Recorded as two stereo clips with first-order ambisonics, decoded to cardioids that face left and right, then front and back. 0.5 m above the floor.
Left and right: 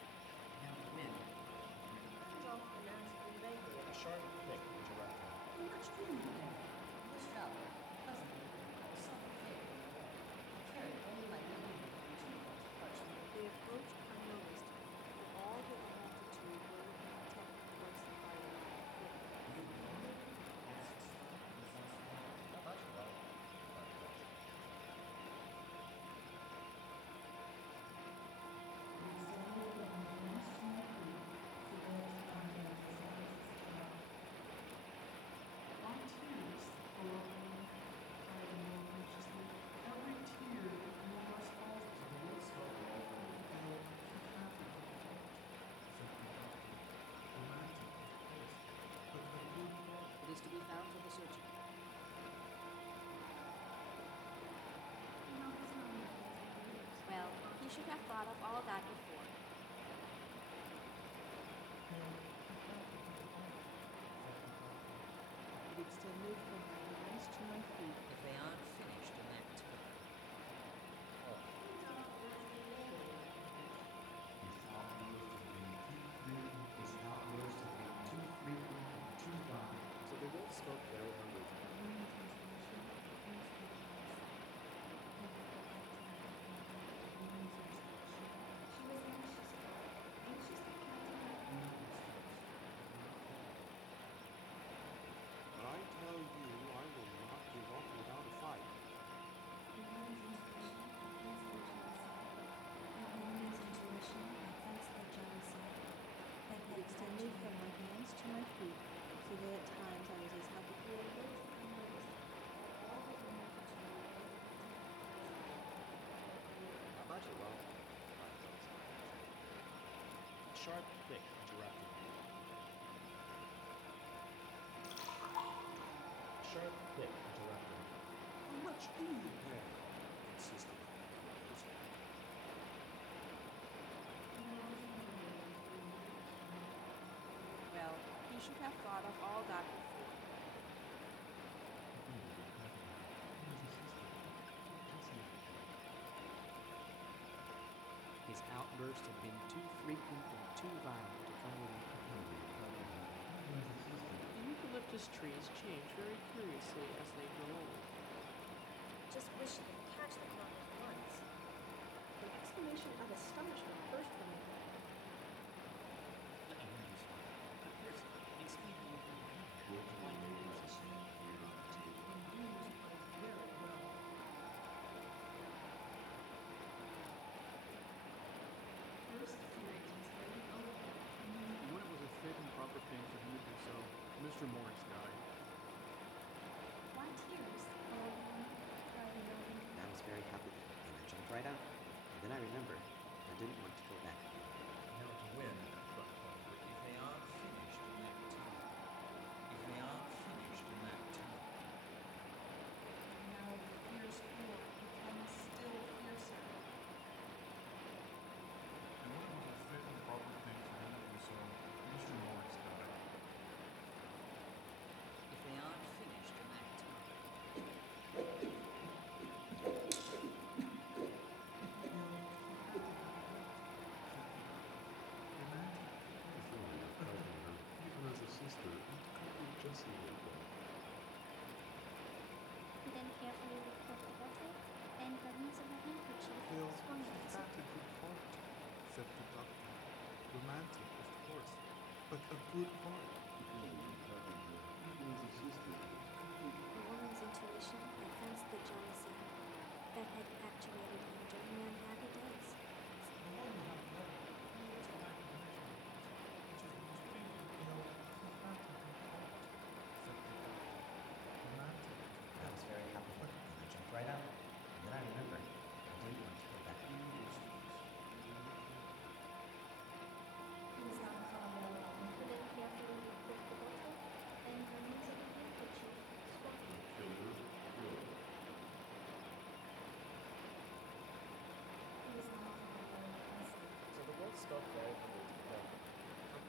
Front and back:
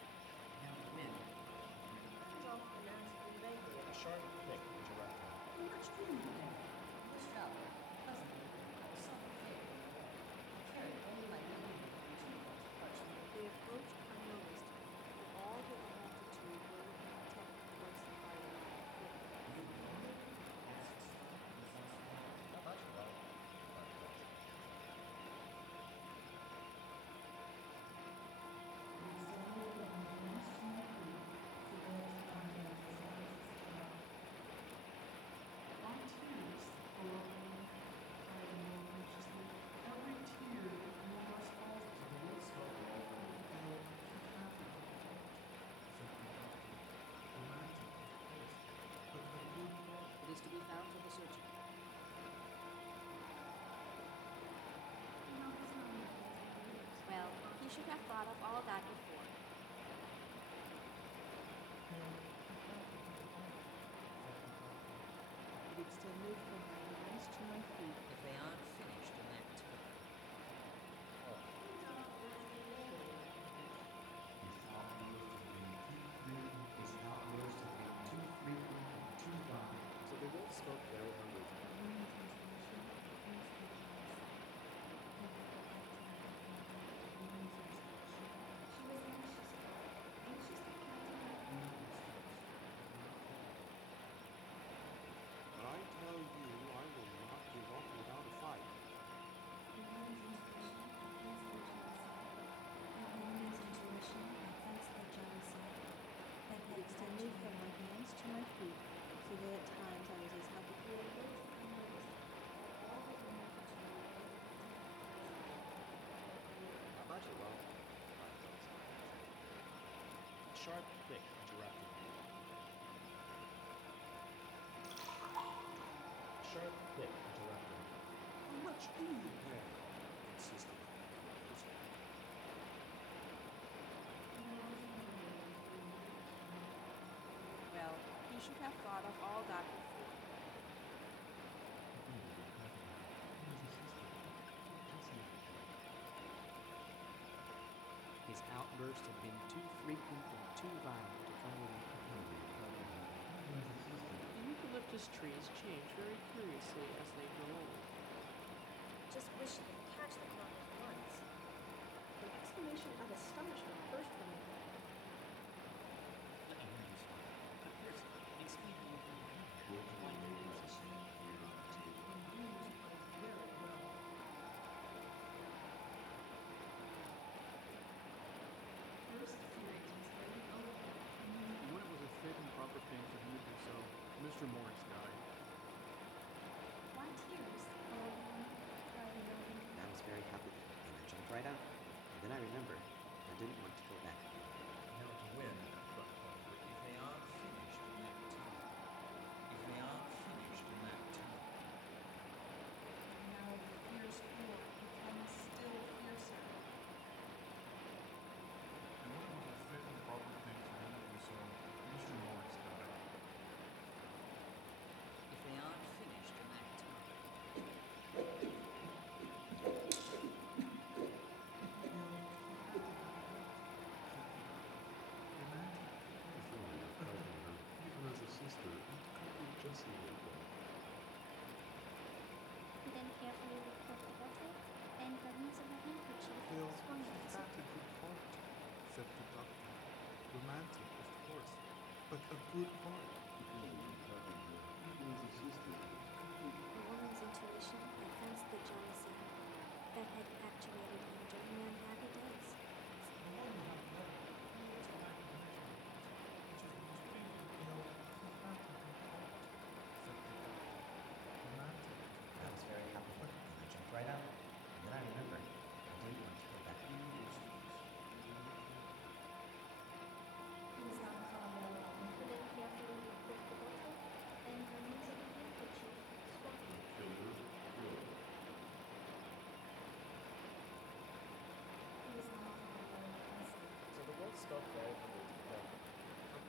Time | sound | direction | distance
0.5 | a man speaking | 140° left | 4 m
2.2 | a woman speaking | 145° right | 3 m
3.9 | a man speaking | 30° left | 2.5 m
5.6 | a man speaking | 30° right | 6.5 m
7.0 | a man speaking | 155° right | 4 m
13.3 | a woman speaking | 85° left | 0.9 m
19.4 | a man speaking | 160° left | 9 m
22.5 | a man speaking | 5° right | 3 m
29.0 | a woman speaking | 110° left | 8 m
35.8 | a woman speaking | 135° left | 4 m
42.0 | a man speaking | 5° left | 4 m
43.5 | a man speaking | 95° left | 6.5 m
50.2 | a man speaking | 140° right | 1.3 m
55.3 | a woman speaking | 135° right | 4 m
57.1 | a woman speaking | 175° left | 1.0 m
61.9 | a man speaking | 75° left | 2.5 m
65.7 | a woman speaking | 165° right | 0.8 m
68.1 | a man speaking | 105° right | 1.5 m
71.6 | a woman speaking | 70° left | 6.5 m
74.4 | a man speaking | 140° left | 4 m
76.8 | a man speaking | straight behind | 7.5 m
80.1 | a man speaking | 25° left | 1.4 m
81.6 | a woman speaking | straight ahead | 4 m
87.0 | a woman speaking | 85° right | 5.5 m
88.7 | a woman speaking | 130° left | 5 m
91.5 | a man speaking | 75° right | 6.5 m
95.6 | a man speaking | 150° right | 1.0 m
99.7 | a woman speaking | 165° right | 8 m
103.1 | a woman speaking | 35° left | 2.5 m
106.7 | a woman speaking | 65° right | 0.8 m
110.8 | a woman speaking | 145° right | 8 m
117.0 | a man speaking | 140° right | 1.2 m
120.5 | a man speaking | 75° left | 0.8 m
124.8 | a splash | 110° left | 4 m
126.4 | a man speaking | 95° right | 1.6 m
128.5 | a man speaking | 160° left | 1.4 m
134.3 | a woman speaking | 130° left | 9 m
137.7 | a woman speaking | 60° right | 1.0 m
141.9 | a man speaking | 40° left | 3.5 m
148.3 | a man speaking | 30° right | 0.7 m
151.9 | a man speaking | 80° left | 3.5 m
154.3 | a woman speaking | 155° left | 0.9 m
159.0 | a woman speaking | 55° left | 1.7 m
162.2 | a woman speaking | 90° right | 1.4 m
166.5 | a man speaking | 5° left | 3 m
169.7 | a man speaking | 65° right | 4.5 m
172.1 | a woman speaking | 85° right | 4.5 m
178.9 | a woman speaking | 165° left | 4 m
181.6 | a man speaking | 150° right | 0.8 m
186.9 | a woman speaking | 115° right | 2.5 m
189.7 | a man speaking | 175° right | 1.1 m
194.9 | a man speaking | 140° right | 2 m
196.7 | a man speaking | 85° right | 3 m
199.5 | a man speaking | 155° right | 2.5 m
203.1 | a woman speaking | 20° left | 3 m
209.0 | a man speaking | 100° left | 2.5 m
215.3 | a man speaking | 20° right | 1.3 m
217.6 | a whoosh | 160° right | 3.5 m
221.9 | a man speaking | 100° left | 6 m
226.4 | a man speaking | 100° left | 1.8 m
232.8 | a woman speaking | 170° right | 0.9 m
236.5 | a man speaking | 55° left | 1.2 m
243.4 | a man speaking | 55° right | 8.5 m
246.7 | a woman speaking | 165° right | 1.1 m
253.2 | a man speaking | straight behind | 3 m
257.6 | a man speaking | 65° right | 2.5 m
262.4 | a man speaking | 145° left | 3.5 m
266.8 | a man speaking | 45° right | 8 m
270.8 | a woman speaking | 125° right | 3 m
272.2 | a woman speaking | 85° right | 1.5 m
276.6 | a man speaking | 145° right | 6 m
282.1 | a woman speaking | 85° right | 9 m
283.9 | a man speaking | 60° right | 1.7 m